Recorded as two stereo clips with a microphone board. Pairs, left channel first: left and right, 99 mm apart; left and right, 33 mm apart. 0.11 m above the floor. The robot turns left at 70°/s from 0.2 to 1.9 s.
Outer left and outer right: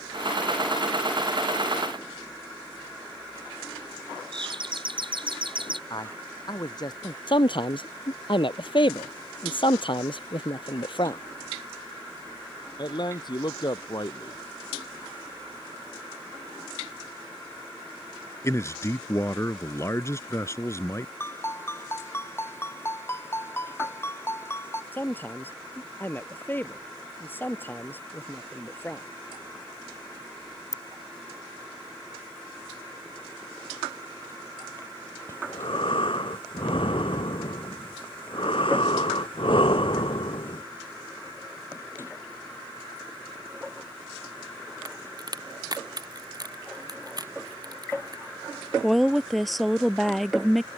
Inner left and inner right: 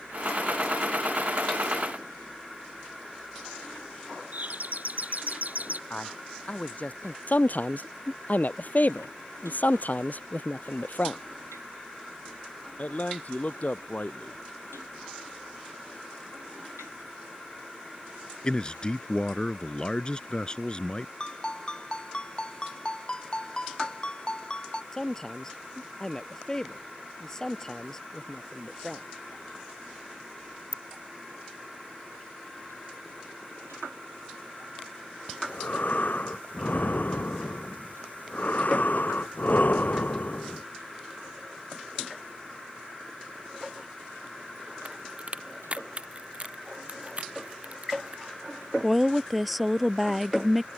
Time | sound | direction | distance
4.3 | a doorbell | 55° right (ahead or behind) | ?
5.9 | a man speaking | 45° left (ahead or behind) | ?
7.3 | a man speaking | 55° left (ahead or behind) | ?
12.8 | a man speaking | 50° left (ahead or behind) | ?
18.4 | a man speaking | 30° left (ahead or behind) | ?
21.2 | a ringtone | 25° left (ahead or behind) | ?
24.9 | a man speaking | 20° left (ahead or behind) | ?
30.7 | a ringtone | 40° left (ahead or behind) | ?
35.3 | breathing | 60° left (ahead or behind) | ?
44.9 | a crack | 40° right (ahead or behind) | ?
48.8 | a woman speaking | centre (ahead or behind) | ?